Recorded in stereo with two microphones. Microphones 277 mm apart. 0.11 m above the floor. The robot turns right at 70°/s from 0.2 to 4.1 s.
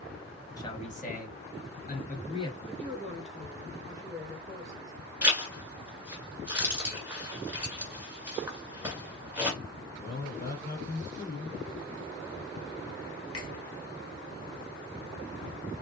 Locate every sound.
0.6 s a man speaking: 20° left, 1.5 m; by 2.6 s 160° left, 1.5 m
2.7 s a woman speaking: 20° right (ahead or behind), 1.4 m; by 4.9 s 10° right (ahead or behind), 1.4 m
5.2 s a zipper: 5° right (ahead or behind), 1.5 m
10.0 s a man speaking: 30° left (ahead or behind), 2 m
13.3 s a finger snap: 55° left (ahead or behind), 2.5 m